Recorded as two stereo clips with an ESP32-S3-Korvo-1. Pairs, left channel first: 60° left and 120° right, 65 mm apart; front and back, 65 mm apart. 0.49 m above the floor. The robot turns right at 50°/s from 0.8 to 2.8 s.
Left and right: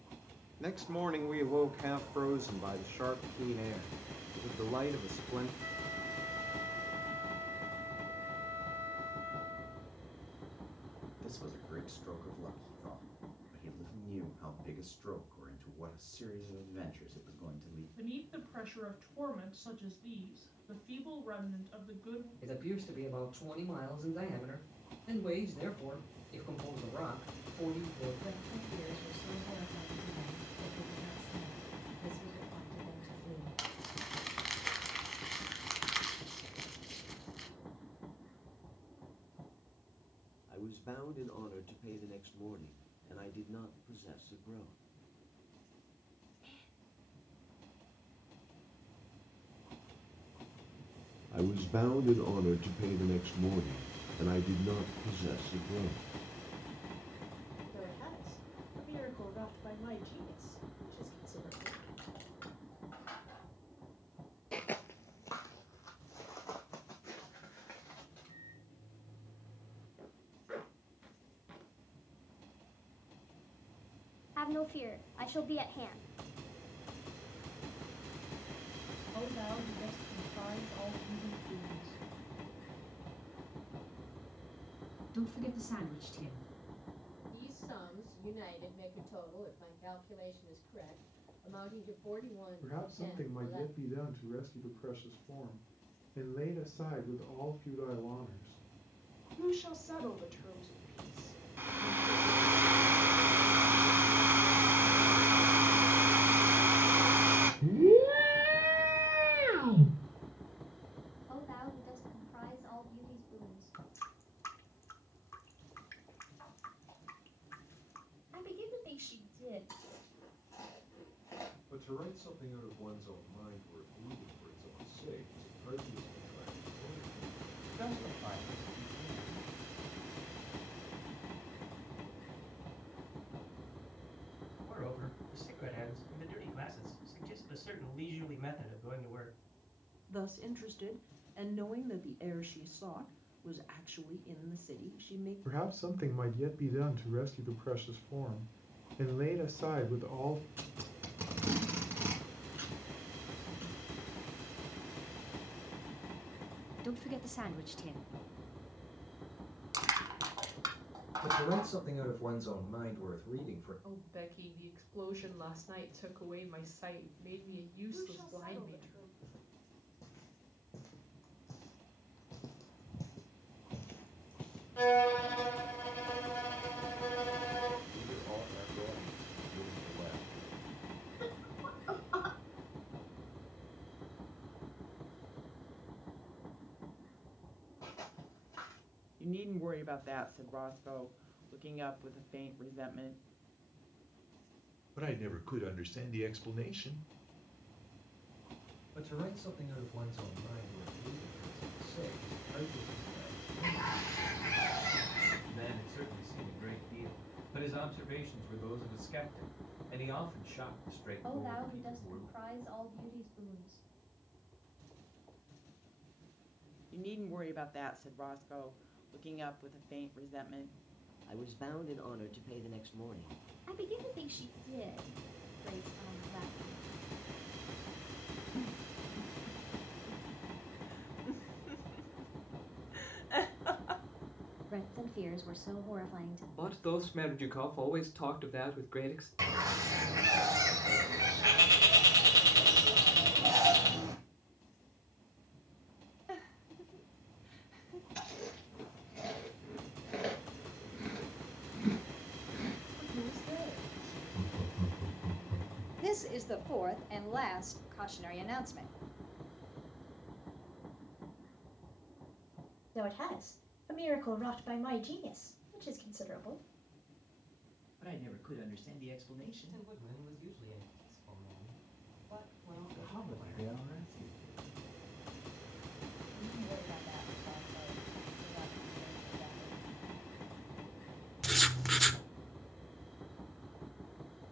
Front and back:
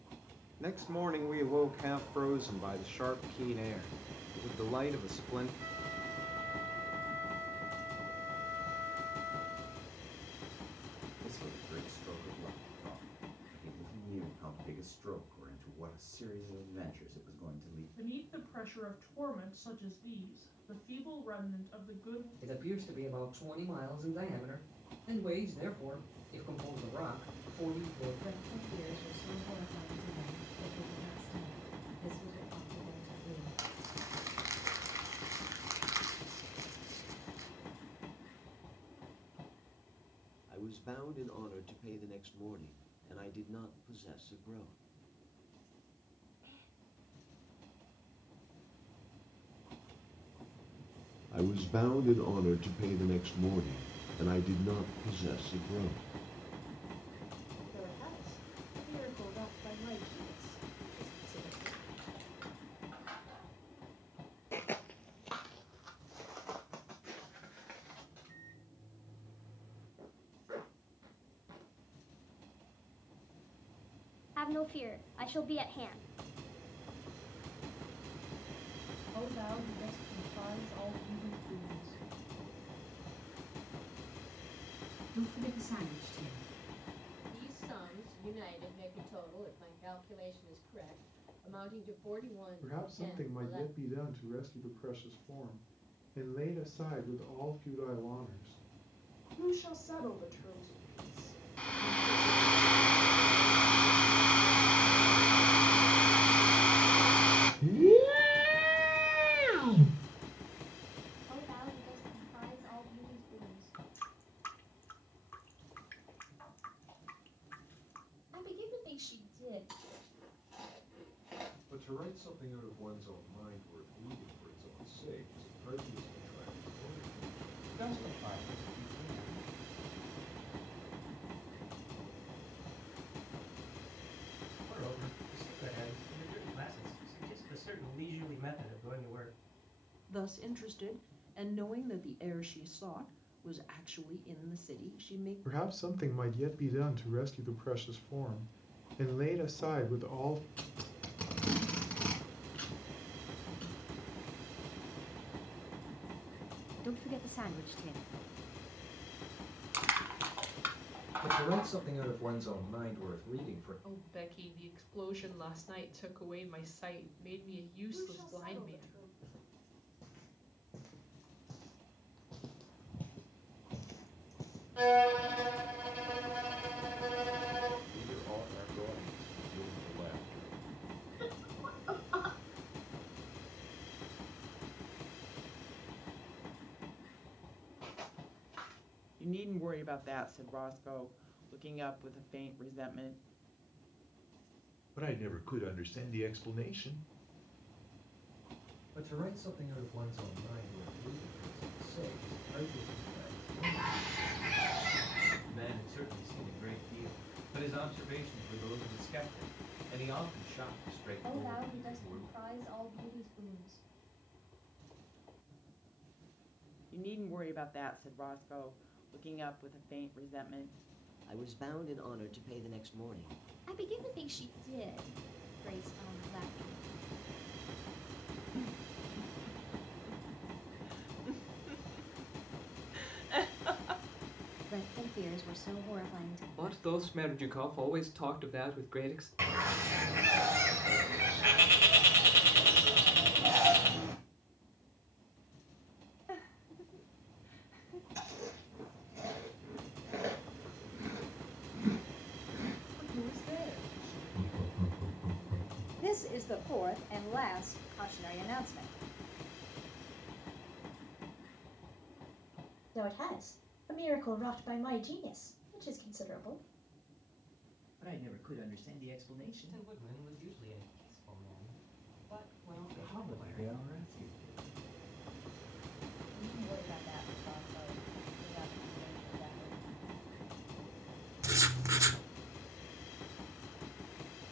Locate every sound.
0.6 s a man speaking: 155° left, 0.9 m; by 5.5 s 105° right, 0.9 m
5.6 s a flute: 155° right, 1.4 m
11.2 s a man speaking: 135° left, 4 m
18.0 s a woman speaking: 45° right, 2.5 m
22.4 s a man speaking: 140° left, 3.5 m
28.2 s a woman speaking: 125° left, 3.5 m
33.6 s crumpling: 145° left, 1.0 m
40.5 s a man speaking: 65° left, 1.1 m
46.4 s whispering: 145° left, 1.2 m
51.3 s a man speaking: 120° right, 0.7 m
57.7 s a woman speaking: 25° left, 1.4 m
61.5 s crushing: 115° left, 2 m
64.5 s footsteps: 10° right, 0.5 m; by 68.0 s 100° left, 3.5 m
68.1 s a microwave: 120° left, 4 m
70.0 s a zipper: 160° left, 1.8 m
74.4 s a woman speaking: 50° left, 0.8 m
79.1 s a woman speaking: 145° left, 2.5 m
85.1 s a woman speaking: 140° left, 4.5 m
87.3 s a woman speaking: 100° left, 3.5 m
92.6 s a man speaking: 75° left, 1.5 m
99.4 s a woman speaking: 30° right, 2.5 m
101.6 s a hair dryer: 70° right, 0.7 m
107.6 s a scream: 100° right, 1.3 m
111.3 s a woman speaking: 110° left, 3.5 m
113.7 s a running tap: 40° left, 0.8 m
118.3 s a woman speaking: 170° right, 2 m
119.7 s chewing: 95° left, 3 m
121.7 s a man speaking: 100° left, 3 m
127.8 s a man speaking: 165° left, 2.5 m
134.7 s a man speaking: 140° left, 4.5 m
140.1 s a woman speaking: 125° right, 1.0 m
145.4 s a man speaking: 90° right, 1.3 m
150.6 s tape being pulled: 70° right, 1.6 m
156.8 s a woman speaking: 20° right, 0.7 m
159.7 s crushing: 120° right, 1.1 m
161.2 s a man speaking: 100° left, 4.5 m
163.8 s a woman speaking: 90° right, 2.0 m
167.9 s a woman speaking: 170° left, 2 m
169.2 s footsteps: 105° left, 3 m; by 175.4 s 35° right, 1.3 m
174.8 s a violin: 115° left, 1.5 m
177.9 s a man speaking: 145° right, 1.5 m
181.2 s laughter: 105° left, 4.5 m
187.8 s footsteps: 95° left, 3.5 m
189.2 s a woman speaking: 115° right, 0.7 m
195.0 s a man speaking: 50° right, 1.4 m
198.9 s a man speaking: 150° left, 3 m
203.6 s a bird: 95° left, 4.5 m
205.5 s a man speaking: 110° left, 3.5 m
211.2 s a woman speaking: 170° left, 2.5 m
216.9 s a woman speaking: 15° right, 0.8 m
221.3 s a man speaking: 95° left, 0.8 m
223.7 s a woman speaking: 95° right, 0.8 m
228.6 s a giggle: 110° left, 0.5 m
234.7 s a woman speaking: 75° right, 1.1 m
236.5 s a man speaking: 110° left, 1.1 m
239.4 s a bird: 135° right, 1.4 m
246.3 s a giggle: 15° right, 1.1 m
248.2 s chewing: 135° left, 3 m
253.0 s a woman speaking: 130° right, 2.5 m
254.3 s laughter: 150° left, 3.5 m
256.0 s a woman speaking: 25° right, 1.1 m
262.9 s a woman speaking: 5° left, 1.7 m
268.0 s a man speaking: 135° left, 3.5 m
269.7 s a man speaking: 115° right, 3 m
272.7 s a woman speaking: 120° left, 4 m
276.3 s a woman speaking: 120° right, 2.5 m
281.4 s writing: 145° left, 0.5 m